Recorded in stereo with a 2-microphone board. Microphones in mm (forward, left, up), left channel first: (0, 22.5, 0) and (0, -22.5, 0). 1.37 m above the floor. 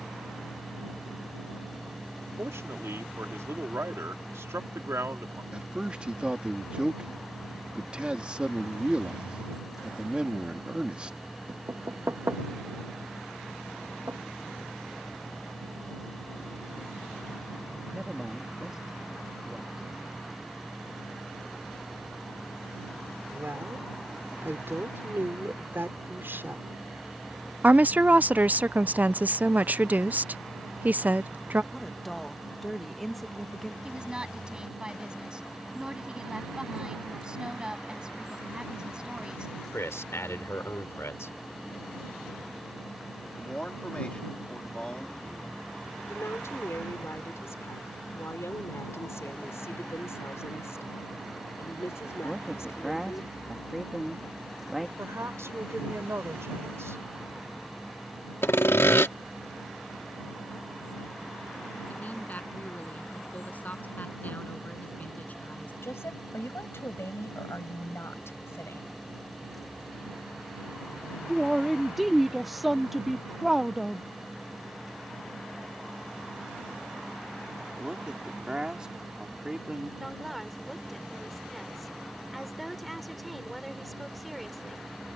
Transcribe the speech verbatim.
Fortunately for his little rider, he struck the ground upon. At first he thought they were joking, but Tad suddenly realized that the men were in earnest. Never mind, let's what? Well, I don't mean that you shall. Are Mister Rossiter's circumstances so much reduced? He said. What a dull, dirty, insignificant... He was not detained by business, nor did he get left behind or snowed up and sprinkled happens and stories. Chris added her own threats. For more information, report following. The mountaineer lighted his pipe, while young Matt and Sammy seated themselves in the sun. And Missus Matt was grass, a creeping, right? Perhaps you'll give me another chance. Joseph, are you going to obey me or are you not sitting? You are indeed a son to be proud of. Look at the grass, how creeping. Danglars looked at him askance, as though to ascertain whether he spoke seriously.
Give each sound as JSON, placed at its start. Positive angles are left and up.
{"t": 2.4, "sound": "a man speaking", "side_deg": -85}
{"t": 5.5, "sound": "a man speaking", "side_deg": -25}
{"t": 11.5, "sound": "knocking", "side_deg": -80}
{"t": 17.9, "sound": "a man speaking", "side_deg": -15}
{"t": 23.3, "sound": "a woman speaking", "side_deg": -50}
{"t": 27.6, "sound": "a woman speaking", "side_deg": -35}
{"t": 31.7, "sound": "a woman speaking", "side_deg": 5}
{"t": 33.8, "sound": "a woman speaking", "side_deg": -20}
{"t": 39.7, "sound": "a man speaking", "side_deg": 75}
{"t": 43.4, "sound": "a man speaking", "side_deg": 25}
{"t": 46.0, "sound": "a woman speaking", "side_deg": 80}
{"t": 52.2, "sound": "a man speaking", "side_deg": -5}
{"t": 55.0, "sound": "a woman speaking", "side_deg": -75}
{"t": 58.4, "sound": "sawing", "side_deg": 60}
{"t": 61.9, "sound": "a woman speaking", "side_deg": 35}
{"t": 65.8, "sound": "a woman speaking", "side_deg": 65}
{"t": 71.3, "sound": "a man speaking", "side_deg": -5}
{"t": 77.8, "sound": "a man speaking", "side_deg": -20}
{"t": 80.0, "sound": "a woman speaking", "side_deg": 0}